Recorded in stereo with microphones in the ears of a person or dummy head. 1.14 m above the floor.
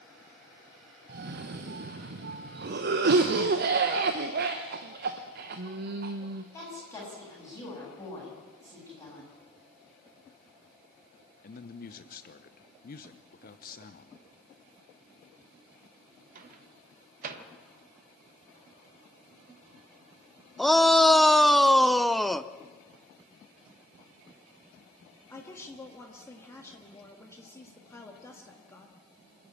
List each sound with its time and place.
1.1 s a cough: 55° right (ahead or behind), 0.8 m
6.5 s a woman speaking: 25° left (ahead or behind), 9 m
11.4 s a man speaking: 50° left (ahead or behind), 0.9 m
16.4 s a microwave: 50° right (ahead or behind), 1.6 m
20.6 s a shout: 5° left (ahead or behind), 0.6 m
25.3 s a woman speaking: 25° left (ahead or behind), 1.6 m